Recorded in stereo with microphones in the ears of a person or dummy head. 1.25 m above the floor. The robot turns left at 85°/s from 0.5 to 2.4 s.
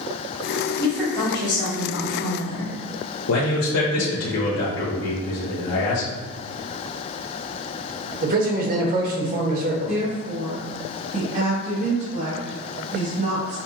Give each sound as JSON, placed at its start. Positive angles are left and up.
{"t": 0.8, "sound": "a woman speaking", "azimuth_deg": -155, "distance_m": 1.6}
{"t": 3.3, "sound": "a man speaking", "side_deg": 75, "distance_m": 0.8}
{"t": 8.2, "sound": "a man speaking", "side_deg": -50, "distance_m": 1.1}
{"t": 9.9, "sound": "a woman speaking", "side_deg": -45, "distance_m": 1.3}